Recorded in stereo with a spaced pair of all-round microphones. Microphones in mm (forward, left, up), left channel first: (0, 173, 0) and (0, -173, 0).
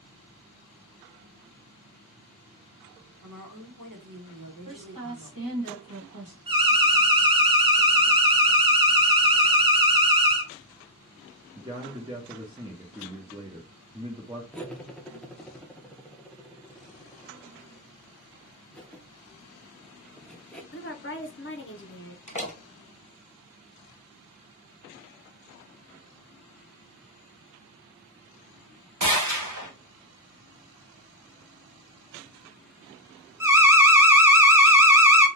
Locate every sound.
3.2 s a woman speaking: 65° right (ahead or behind), 0.9 m
4.7 s a woman speaking: 70° right (ahead or behind), 1.1 m
6.5 s an alarm: 80° right, 0.9 m
11.6 s a man speaking: 10° right (ahead or behind), 0.7 m
14.5 s cutlery clinking: 5° left (ahead or behind), 0.5 m
20.7 s a woman speaking: 35° left (ahead or behind), 0.5 m
22.3 s a door slam: 20° left (ahead or behind), 0.7 m
29.0 s a gunshot: 55° right (ahead or behind), 0.7 m
33.4 s an alarm: 10° right (ahead or behind), 0.5 m